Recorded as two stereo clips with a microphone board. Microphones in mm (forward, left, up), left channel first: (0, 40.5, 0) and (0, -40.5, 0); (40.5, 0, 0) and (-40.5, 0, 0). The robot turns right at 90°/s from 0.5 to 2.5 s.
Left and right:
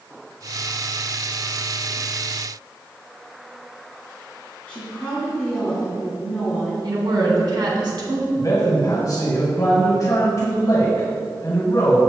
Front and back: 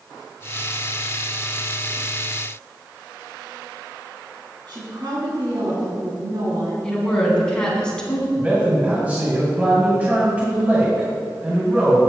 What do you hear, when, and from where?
4.7 s a woman speaking: 165° left, 3 m
6.8 s a woman speaking: 80° right, 3 m
8.3 s a man speaking: 115° left, 2 m